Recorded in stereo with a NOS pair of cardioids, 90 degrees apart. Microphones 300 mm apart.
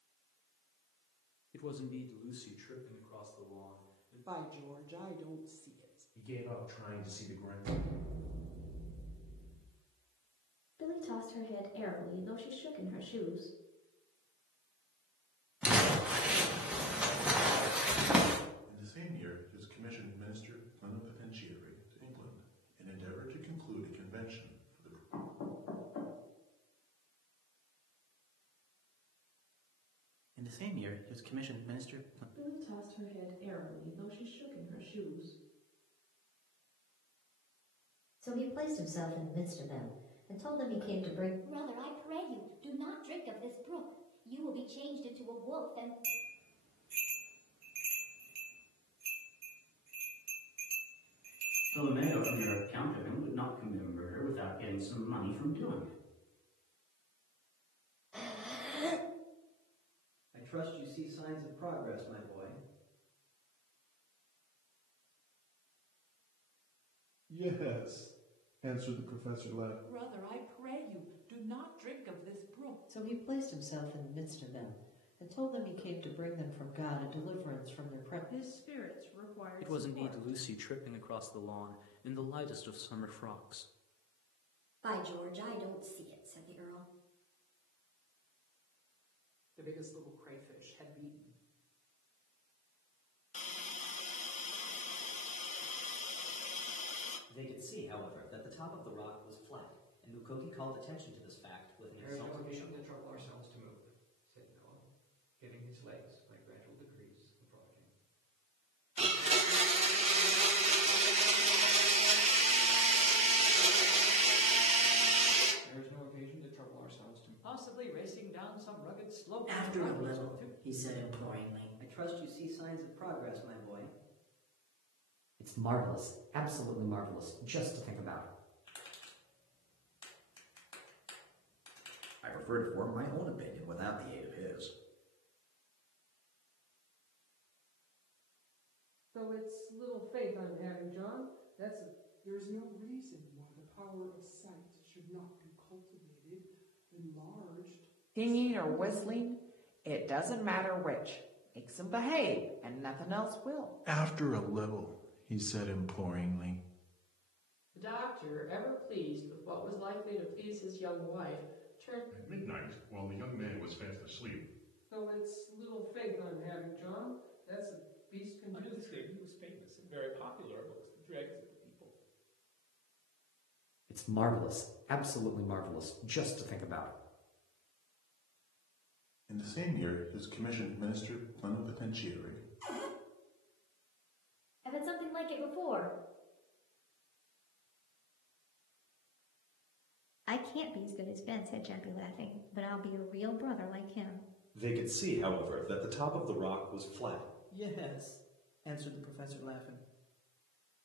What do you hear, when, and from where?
1.5 s a man speaking: 30° left, 0.6 m; by 4.2 s 80° left, 2.5 m
4.3 s a woman speaking: 15° right, 0.8 m
6.2 s a man speaking: 35° left, 1.9 m
7.7 s an explosion: 70° right, 1.1 m
10.8 s a woman speaking: 45° left, 1.5 m
15.6 s crumpling: 5° right, 1.0 m
18.7 s a man speaking: 50° right, 1.2 m
25.1 s knocking: 55° left, 1.4 m
30.4 s a man speaking: 55° right, 0.6 m
32.4 s a woman speaking: 50° right, 1.8 m
38.2 s a woman speaking: 10° left, 1.6 m
41.5 s a woman speaking: 20° right, 1.2 m
46.0 s a bell: 65° right, 1.6 m
51.7 s a man speaking: 50° left, 2 m
58.1 s breathing: 5° right, 0.5 m
60.3 s a man speaking: 65° right, 1.3 m
67.3 s a man speaking: 20° right, 0.6 m
69.8 s a woman speaking: 65° right, 0.9 m
72.9 s a woman speaking: 25° left, 1.0 m
78.3 s a woman speaking: 50° left, 0.6 m
79.6 s a man speaking: 55° left, 0.5 m
84.8 s a woman speaking: 40° right, 1.0 m
89.6 s a woman speaking: 10° right, 1.5 m
93.3 s a hiss: 25° left, 0.5 m
97.3 s a man speaking: 15° left, 1.6 m
102.0 s a man speaking: 65° right, 2.5 m
109.0 s a blender: 20° right, 0.8 m
115.6 s a man speaking: 20° left, 1.4 m
117.4 s a man speaking: 55° left, 1.0 m
119.5 s a man speaking: 45° right, 1.5 m
121.8 s a man speaking: 70° right, 1.2 m
125.4 s a man speaking: 65° right, 0.7 m
128.7 s tapping: 15° left, 1.9 m
132.2 s a man speaking: 55° right, 1.0 m
139.2 s a woman speaking: 55° right, 0.7 m
142.2 s a woman speaking: 25° right, 1.4 m
148.2 s a woman speaking: 5° right, 0.6 m
153.9 s a man speaking: 5° left, 0.5 m
157.8 s a woman speaking: 55° left, 1.6 m
162.1 s a man speaking: 5° right, 1.6 m
164.9 s a woman speaking: 65° left, 2 m
168.5 s a woman speaking: 25° right, 1.0 m
173.9 s a man speaking: 45° left, 0.6 m
179.3 s a man speaking: 15° left, 1.0 m
182.6 s a cupboard door: 10° left, 1.4 m
184.7 s a woman speaking: 20° left, 1.1 m
190.3 s a woman speaking: 45° left, 0.6 m
194.6 s a man speaking: 20° right, 1.0 m
197.5 s a man speaking: 15° left, 0.8 m